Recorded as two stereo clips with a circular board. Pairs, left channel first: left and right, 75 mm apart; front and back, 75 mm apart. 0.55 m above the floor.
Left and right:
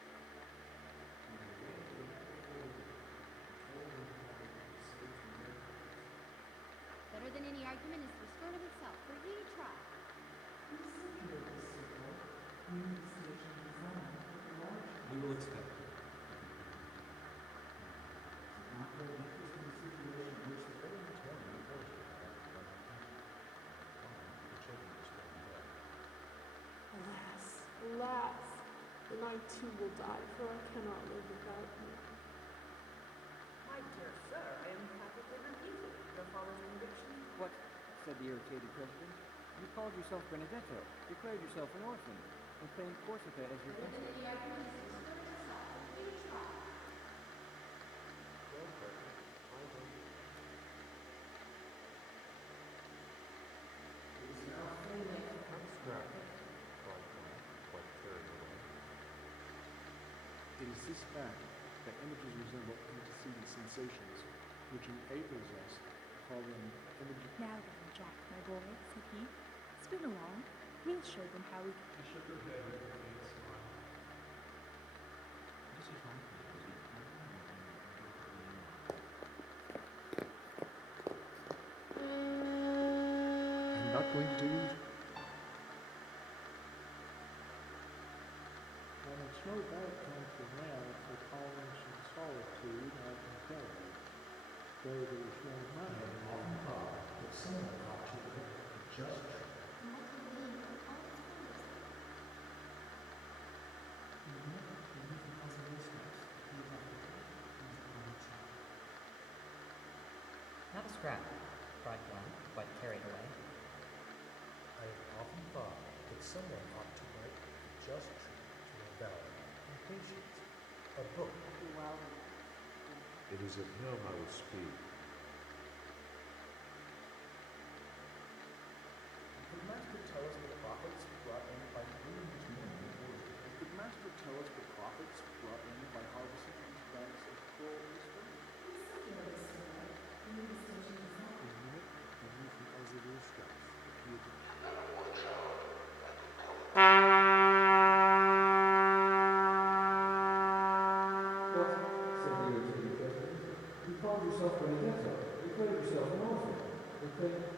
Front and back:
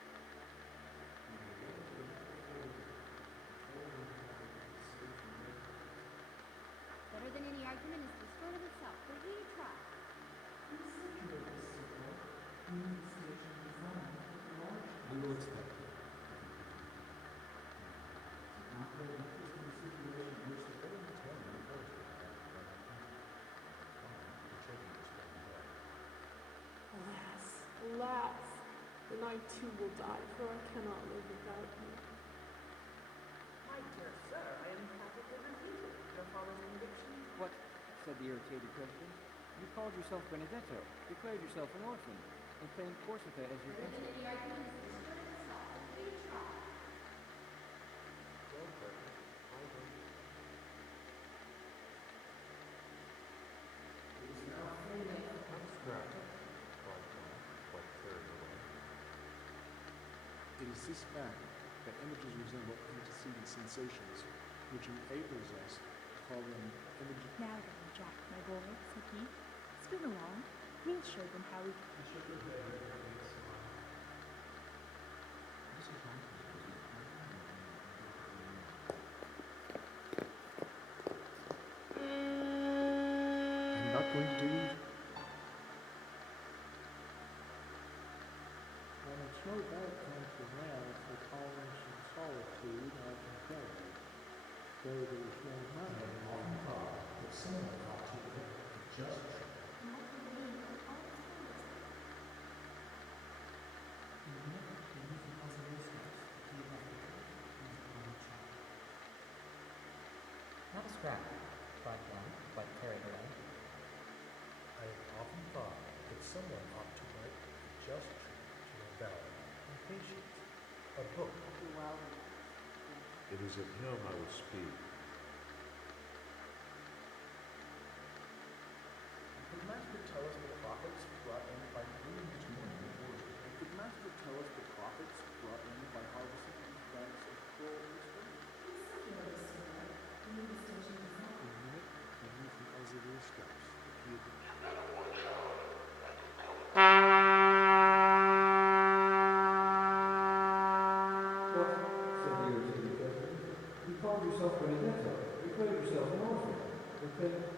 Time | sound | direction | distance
1.3 | a man speaking | 5° right | 7 m
7.1 | a woman speaking | 5° right | 0.8 m
10.6 | a woman speaking | 125° left | 4.5 m
15.1 | a man speaking | 170° left | 4 m
18.5 | a man speaking | 135° right | 4.5 m
20.8 | a man speaking | 165° left | 2.5 m
26.9 | a woman speaking | 130° left | 1.2 m
33.6 | a woman speaking | 35° left | 2 m
37.4 | a man speaking | 120° left | 0.6 m
43.7 | a woman speaking | 120° left | 8.5 m
48.5 | a woman speaking | 55° right | 2.0 m
54.2 | a man speaking | 40° left | 9 m
55.5 | a man speaking | 45° right | 2 m
60.6 | a man speaking | 95° right | 1.2 m
67.4 | a woman speaking | 5° right | 0.6 m
71.9 | a man speaking | straight behind | 6.5 m
75.7 | a man speaking | 170° right | 3.5 m
78.9 | running footsteps | 50° left | 1.3 m
81.9 | a violin | 90° left | 0.9 m
83.7 | a man speaking | 150° right | 0.6 m
85.2 | a piano | straight behind | 4.5 m
89.0 | a man speaking | 30° left | 1.1 m
95.9 | a man speaking | 160° left | 6 m
99.8 | a woman speaking | 55° left | 4 m
104.2 | a man speaking | 125° left | 4 m
110.7 | a man speaking | 170° left | 2.5 m
114.8 | a man speaking | 55° left | 1.9 m
121.4 | a woman speaking | 90° right | 1.2 m
123.3 | a man speaking | 55° right | 1.1 m
129.4 | a man speaking | 75° left | 2.5 m
132.0 | a man speaking | 90° left | 4.5 m
133.4 | a man speaking | 20° right | 1.4 m
138.6 | a woman speaking | 30° left | 10 m
141.4 | a man speaking | 85° left | 0.7 m
144.4 | laughter | 125° left | 4 m
146.8 | a trumpet | 125° left | 0.8 m
151.5 | a man speaking | 60° left | 9.5 m